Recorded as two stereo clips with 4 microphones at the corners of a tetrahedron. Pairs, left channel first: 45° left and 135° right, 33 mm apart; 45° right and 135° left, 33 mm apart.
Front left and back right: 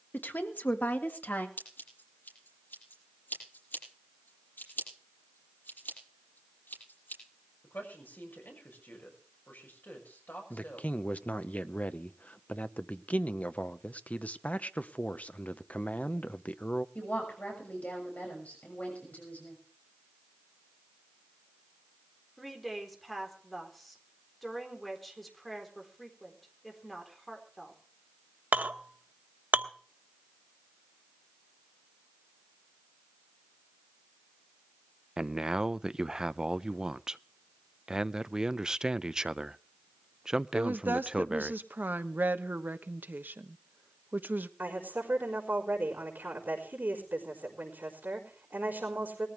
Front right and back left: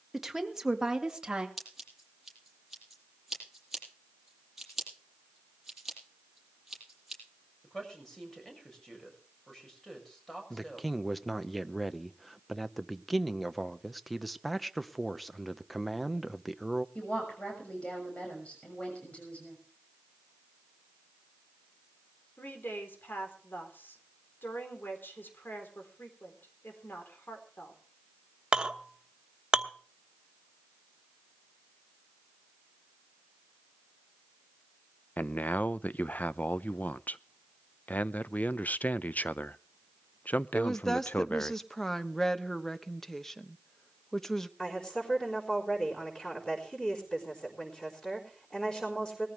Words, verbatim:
The twins were by this time The question seemed to interest Judith, for she stood stock still. The king was not yet ready, but at the beginning of August he dispatched a force under the command of the Earl. He walked rapidly down the meadows and went into his inn. Three days passed thus, during which his prayers were frequent, if not heartfelt. And now that you have all you want, and that we understand each other, jump down from the tilbury. It was thus that Missus Prime read her recantation, which was, I have suffered enough already on account of that hideous business at Winchester, and I shall most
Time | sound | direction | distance
0.1 | a woman speaking | 50° left | 1.7 m
1.6 | scissors | 45° left | 8 m
7.6 | a woman speaking | 30° left | 6 m
10.5 | a man speaking | 40° left | 0.8 m
16.9 | a woman speaking | 5° left | 6.5 m
22.4 | a woman speaking | 40° right | 3.5 m
28.5 | a clink | 165° right | 1.1 m
35.2 | a man speaking | 65° right | 0.5 m
40.5 | a woman speaking | 125° right | 1.0 m
44.6 | a woman speaking | 110° right | 4.5 m